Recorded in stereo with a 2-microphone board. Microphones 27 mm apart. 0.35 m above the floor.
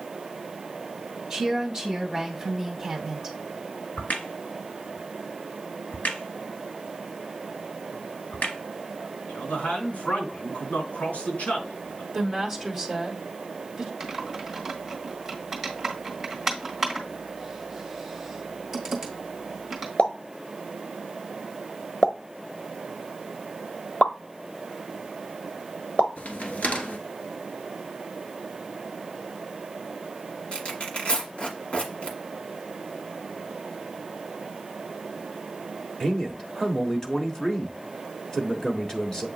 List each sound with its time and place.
1.3 s a woman speaking: 10° right (ahead or behind), 1.9 m
4.0 s a crack: 70° left (ahead or behind), 1.2 m
9.3 s a man speaking: 65° left (ahead or behind), 3 m
12.1 s a woman speaking: 5° left (ahead or behind), 1.4 m
14.0 s typing on a keyboard: 10° right (ahead or behind), 1.6 m
20.0 s a pop: 45° left (ahead or behind), 1.0 m
26.2 s a crack: 65° left (ahead or behind), 1.0 m
30.5 s tearing paper: 45° left (ahead or behind), 1.4 m
36.0 s a man speaking: 25° left (ahead or behind), 1.0 m